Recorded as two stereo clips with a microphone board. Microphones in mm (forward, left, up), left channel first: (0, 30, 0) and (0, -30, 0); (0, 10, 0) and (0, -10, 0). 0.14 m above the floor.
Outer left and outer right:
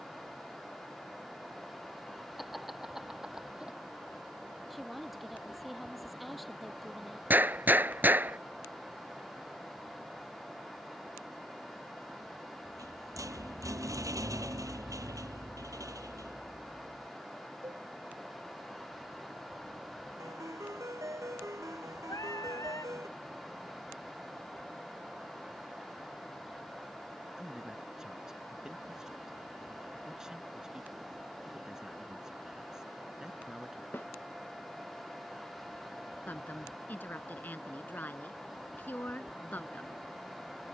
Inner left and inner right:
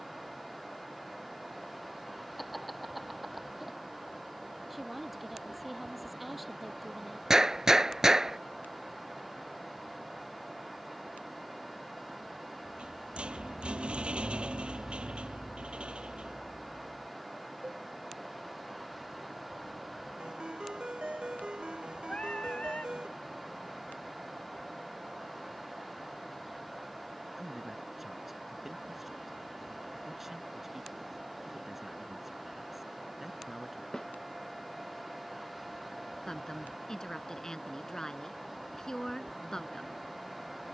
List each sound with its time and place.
2.4 s laughter: centre (ahead or behind); by 3.8 s 15° right (ahead or behind)
4.7 s a woman speaking: centre (ahead or behind)
7.3 s a gunshot: 35° right (ahead or behind)
12.7 s a rattle: 75° right (ahead or behind)
17.6 s a cowbell: 55° right (ahead or behind)
20.2 s a ringtone: 65° right (ahead or behind)
22.1 s singing: 75° left (ahead or behind)
27.4 s a man speaking: 10° right (ahead or behind)
33.9 s a snare drum: 40° left (ahead or behind)
36.3 s a woman speaking: 30° left (ahead or behind)